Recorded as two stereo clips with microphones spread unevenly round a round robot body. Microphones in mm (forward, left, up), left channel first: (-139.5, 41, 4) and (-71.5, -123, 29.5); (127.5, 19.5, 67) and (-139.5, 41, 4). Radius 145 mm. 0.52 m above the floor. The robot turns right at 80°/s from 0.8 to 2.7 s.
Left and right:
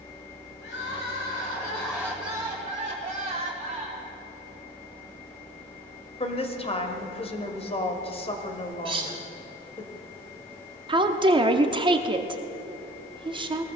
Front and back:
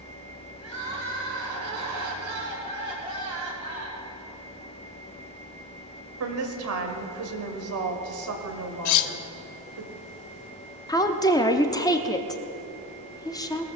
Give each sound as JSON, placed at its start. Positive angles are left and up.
{"t": 0.6, "sound": "crying", "azimuth_deg": 95, "distance_m": 4.5}
{"t": 6.2, "sound": "a woman speaking", "azimuth_deg": 165, "distance_m": 2.0}
{"t": 8.8, "sound": "cutlery clinking", "azimuth_deg": 0, "distance_m": 0.6}
{"t": 10.9, "sound": "a woman speaking", "azimuth_deg": -95, "distance_m": 0.8}